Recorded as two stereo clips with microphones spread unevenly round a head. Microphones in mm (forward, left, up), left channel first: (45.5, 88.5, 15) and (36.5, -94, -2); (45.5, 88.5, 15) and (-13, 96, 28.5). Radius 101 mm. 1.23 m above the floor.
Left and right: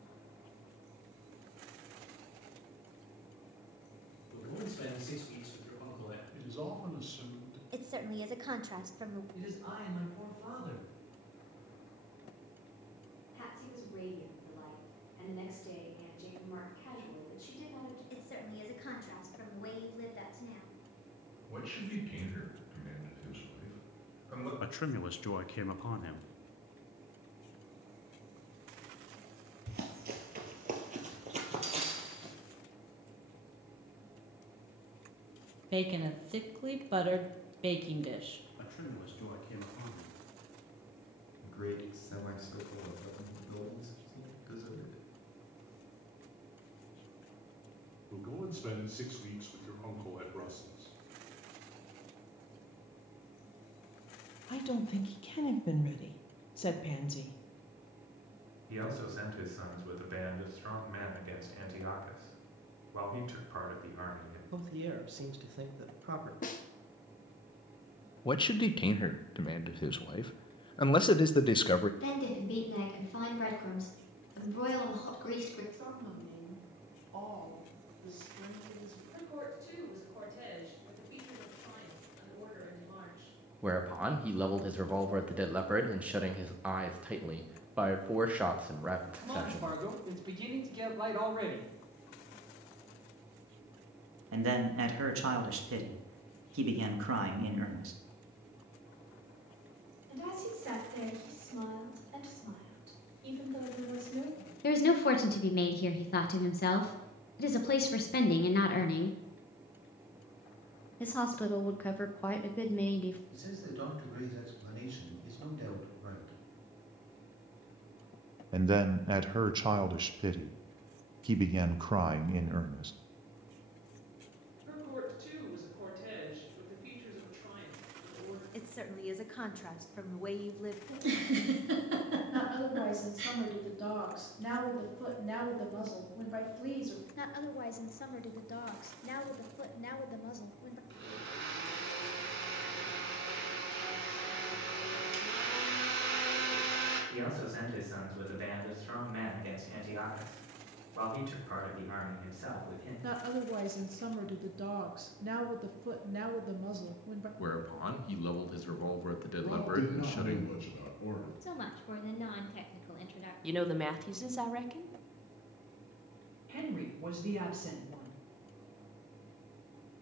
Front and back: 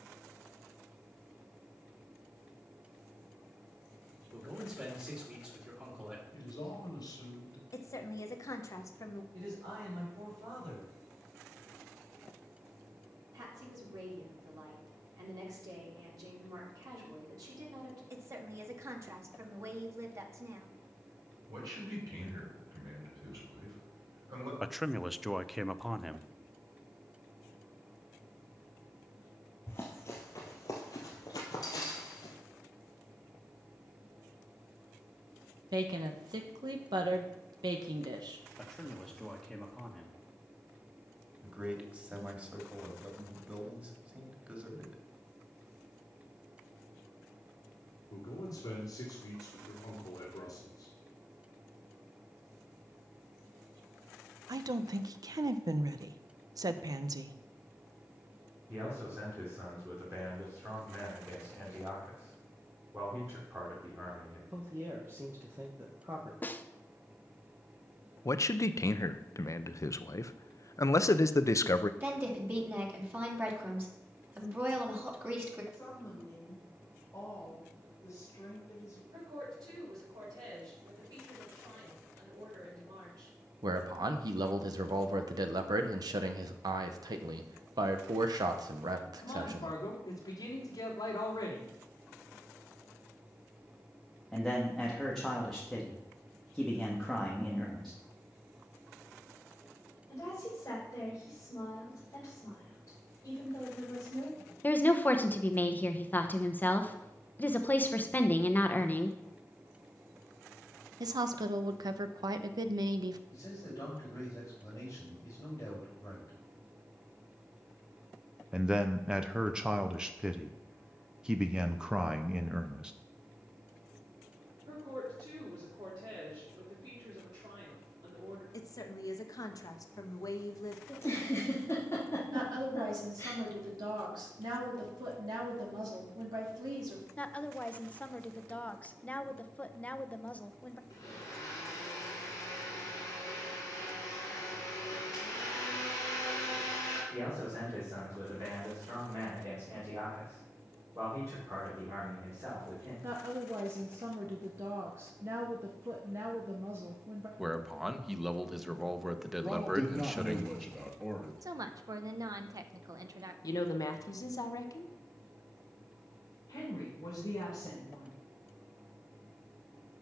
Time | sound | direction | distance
4.3 | a man speaking | 115° left | 3 m
6.3 | a man speaking | 20° right | 4 m
7.7 | a woman speaking | 30° right | 1.0 m
9.3 | a man speaking | 165° right | 4.5 m
13.3 | a woman speaking | 165° left | 4 m
18.1 | a woman speaking | 135° left | 2.0 m
21.5 | a man speaking | straight behind | 5.5 m
24.6 | a man speaking | 80° left | 0.7 m
29.7 | running footsteps | 85° right | 1.7 m
35.7 | a woman speaking | 155° right | 1.0 m
38.6 | a man speaking | 80° left | 1.5 m
41.4 | a man speaking | 105° left | 3 m
48.1 | a man speaking | 15° right | 2.5 m
54.5 | a woman speaking | 155° left | 0.8 m
58.7 | a man speaking | 110° right | 3 m
64.5 | a man speaking | 115° right | 1.4 m
66.4 | a snare drum | 55° left | 1.0 m
68.2 | a man speaking | 20° left | 0.8 m
72.0 | a woman speaking | 120° left | 3 m
75.7 | a woman speaking | 75° right | 5 m
79.1 | a woman speaking | 170° right | 4.5 m
83.6 | a man speaking | 175° right | 0.9 m
89.2 | a man speaking | 25° right | 3.5 m
94.3 | a man speaking | 95° right | 1.7 m
100.1 | a woman speaking | 75° right | 6 m
104.6 | a woman speaking | 50° left | 1.0 m
111.0 | a woman speaking | 170° left | 0.8 m
113.3 | a man speaking | 75° right | 6 m
118.5 | a man speaking | 95° right | 0.6 m
124.7 | a woman speaking | 140° right | 3.5 m
128.5 | a woman speaking | 5° left | 1.4 m
130.9 | a giggle | 80° right | 1.9 m
132.3 | a woman speaking | straight behind | 3 m
137.2 | a woman speaking | 50° left | 1.0 m
140.9 | a blender | 70° right | 2.5 m
147.1 | a man speaking | 115° right | 3.5 m
153.0 | a woman speaking | 120° right | 0.9 m
157.4 | a man speaking | 90° left | 1.2 m
159.4 | a man speaking | 95° left | 1.7 m
161.4 | a woman speaking | 145° left | 1.1 m
163.4 | a woman speaking | 5° right | 1.2 m
166.5 | a woman speaking | 50° right | 4.5 m